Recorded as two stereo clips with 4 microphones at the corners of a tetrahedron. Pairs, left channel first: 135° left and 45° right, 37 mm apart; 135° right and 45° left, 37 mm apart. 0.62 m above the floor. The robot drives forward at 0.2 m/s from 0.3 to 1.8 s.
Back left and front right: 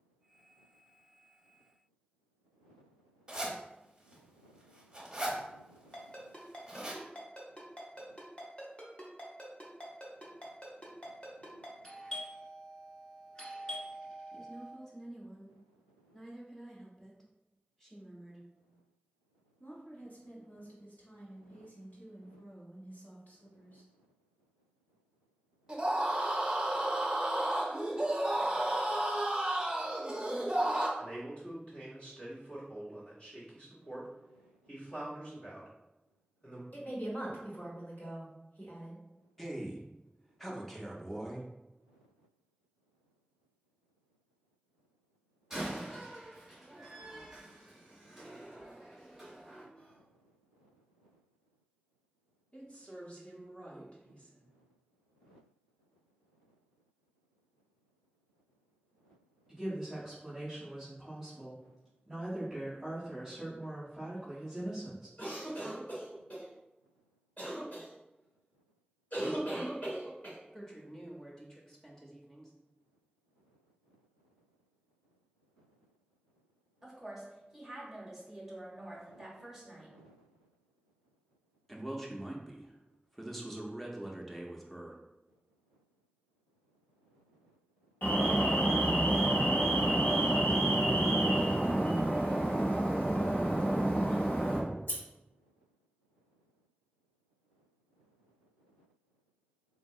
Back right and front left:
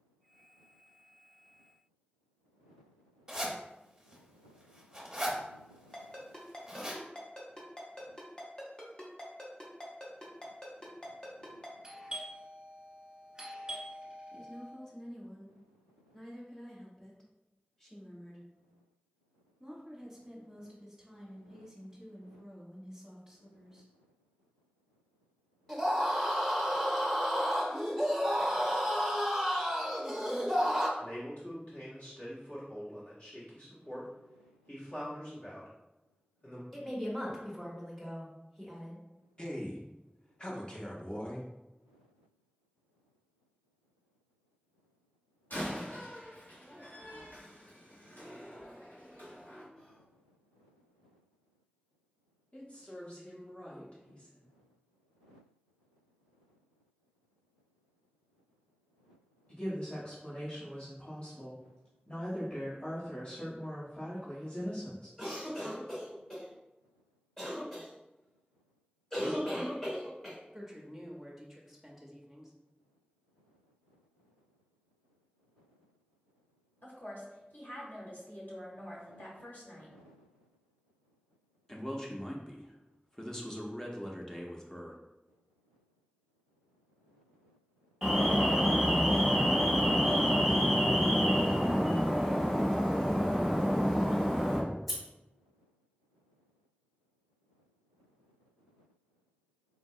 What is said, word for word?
no fault in anyone. Neither could I help it, she murmured. Lawford had spent most of his time in pacing to and fro in his soft slippers. Unable to obtain a steady foothold on that shaky support, he flounders about. And the... It may be a month before I really go, he added. Hey, have a care, boy. It serves him right, he said. To give this explanation was impossible. Neither dared Arthur assert more emphatically his innocence. Gertrude knew where Dietrich spent his evenings. Of course, he had noticed Theodora North that first night. And well she might be, for this was a red-letter day with her.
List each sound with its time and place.
3.3 s a zipper: 15° right, 0.8 m
5.9 s a ringtone: 170° left, 0.8 m
11.8 s a doorbell: 95° left, 1.2 m
14.3 s a woman speaking: 175° right, 0.7 m
19.6 s a woman speaking: 125° left, 1.3 m
25.7 s a scream: 60° right, 0.7 m
31.0 s a man speaking: straight behind, 1.5 m
36.7 s a woman speaking: 145° left, 1.1 m
39.4 s a man speaking: 150° right, 0.6 m
45.5 s a door slam: 130° right, 1.9 m
49.8 s whispering: 175° right, 1.2 m
52.5 s a woman speaking: straight behind, 1.0 m
59.5 s a woman speaking: 125° right, 1.3 m
65.2 s a cough: 160° left, 1.8 m
70.5 s a woman speaking: 125° left, 0.6 m
76.8 s a woman speaking: 130° right, 1.3 m
81.7 s a man speaking: 145° right, 0.5 m
88.0 s an alarm: 150° left, 1.2 m
94.7 s scissors: 135° left, 0.9 m